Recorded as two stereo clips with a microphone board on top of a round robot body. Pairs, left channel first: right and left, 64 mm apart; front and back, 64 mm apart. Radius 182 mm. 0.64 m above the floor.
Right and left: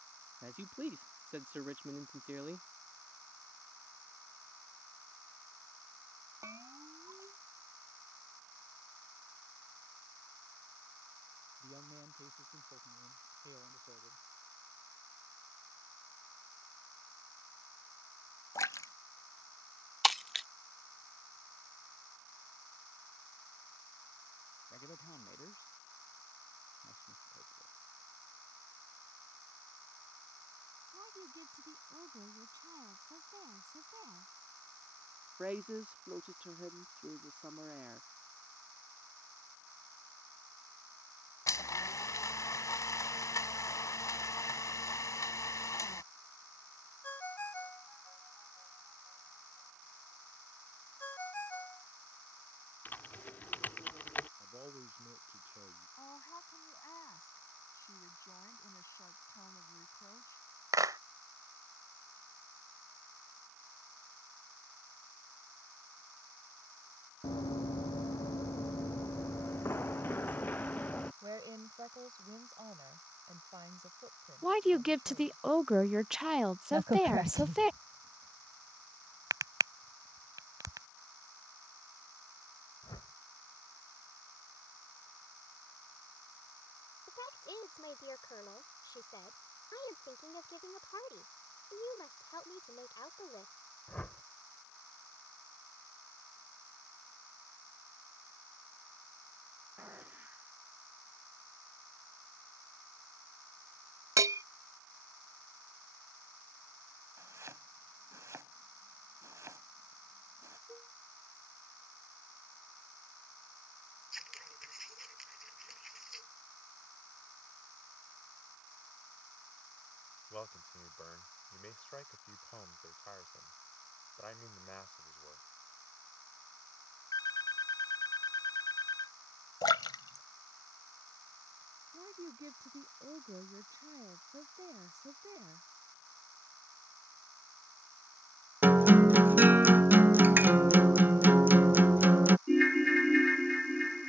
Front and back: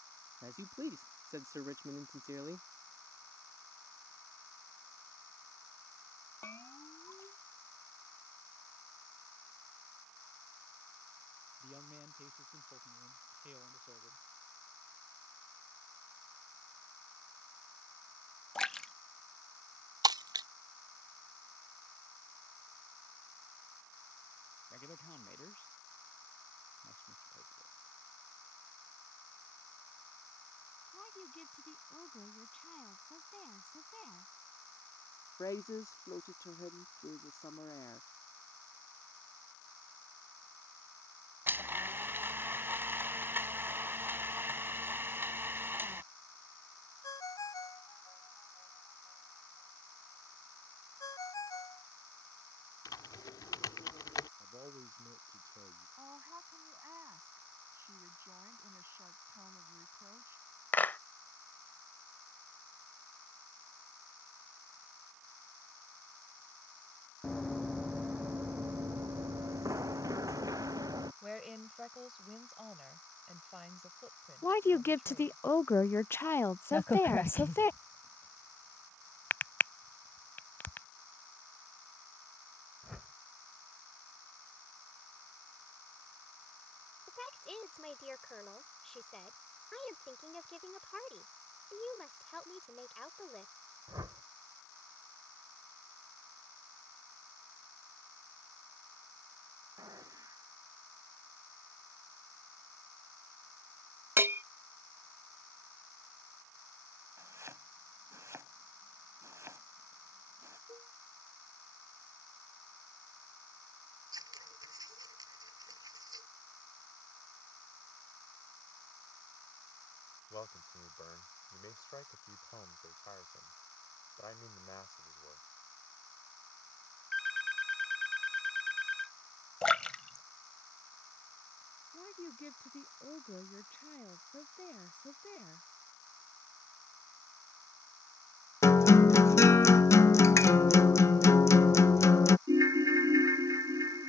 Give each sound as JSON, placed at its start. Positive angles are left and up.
{"t": 0.4, "sound": "a man speaking", "azimuth_deg": 150}
{"t": 6.4, "sound": "a bell", "azimuth_deg": 50}
{"t": 11.6, "sound": "a man speaking", "azimuth_deg": 115}
{"t": 18.6, "sound": "a splash", "azimuth_deg": -80}
{"t": 20.0, "sound": "breaking glass", "azimuth_deg": 180}
{"t": 24.7, "sound": "a man speaking", "azimuth_deg": -60}
{"t": 30.9, "sound": "a woman speaking", "azimuth_deg": 75}
{"t": 35.4, "sound": "a woman speaking", "azimuth_deg": 25}
{"t": 41.5, "sound": "a blender", "azimuth_deg": -125}
{"t": 47.0, "sound": "a ringtone", "azimuth_deg": -30}
{"t": 52.9, "sound": "typing on a keyboard", "azimuth_deg": -25}
{"t": 54.4, "sound": "a man speaking", "azimuth_deg": 150}
{"t": 56.0, "sound": "a woman speaking", "azimuth_deg": -130}
{"t": 60.7, "sound": "a clap", "azimuth_deg": 60}
{"t": 67.2, "sound": "running footsteps", "azimuth_deg": -85}
{"t": 71.2, "sound": "a woman speaking", "azimuth_deg": 90}
{"t": 74.4, "sound": "a woman speaking", "azimuth_deg": 15}
{"t": 76.7, "sound": "a crack", "azimuth_deg": 60}
{"t": 82.8, "sound": "a whoosh", "azimuth_deg": -95}
{"t": 87.1, "sound": "a woman speaking", "azimuth_deg": -85}
{"t": 93.9, "sound": "a whoosh", "azimuth_deg": -160}
{"t": 99.8, "sound": "a gunshot", "azimuth_deg": 155}
{"t": 104.2, "sound": "a bell", "azimuth_deg": 125}
{"t": 107.2, "sound": "chopping", "azimuth_deg": 135}
{"t": 110.7, "sound": "a cowbell", "azimuth_deg": 155}
{"t": 114.1, "sound": "scissors", "azimuth_deg": 175}
{"t": 120.3, "sound": "a man speaking", "azimuth_deg": -15}
{"t": 127.1, "sound": "a phone ringing", "azimuth_deg": -90}
{"t": 129.6, "sound": "a splash", "azimuth_deg": -80}
{"t": 131.9, "sound": "a woman speaking", "azimuth_deg": 65}
{"t": 138.6, "sound": "a guitar", "azimuth_deg": 35}
{"t": 142.5, "sound": "a ringtone", "azimuth_deg": 180}